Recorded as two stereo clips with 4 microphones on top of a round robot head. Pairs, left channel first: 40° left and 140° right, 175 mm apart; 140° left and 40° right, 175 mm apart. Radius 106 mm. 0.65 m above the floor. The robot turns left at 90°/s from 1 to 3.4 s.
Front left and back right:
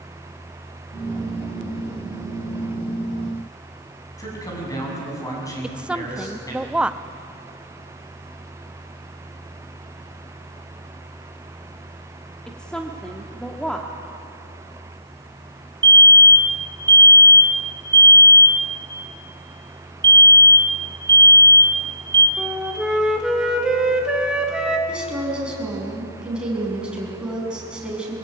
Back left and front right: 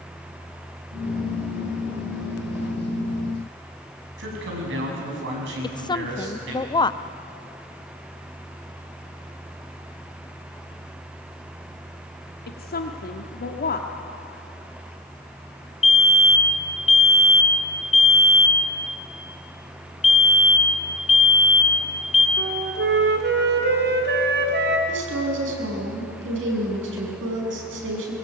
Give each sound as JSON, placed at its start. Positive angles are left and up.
{"t": 4.2, "sound": "a man speaking", "azimuth_deg": -30, "distance_m": 6.5}
{"t": 5.6, "sound": "a woman speaking", "azimuth_deg": 145, "distance_m": 0.7}
{"t": 12.5, "sound": "a woman speaking", "azimuth_deg": 125, "distance_m": 1.4}
{"t": 15.8, "sound": "a fire alarm", "azimuth_deg": 165, "distance_m": 2.5}
{"t": 22.4, "sound": "a flute", "azimuth_deg": -55, "distance_m": 2.5}
{"t": 24.9, "sound": "a woman speaking", "azimuth_deg": -55, "distance_m": 6.0}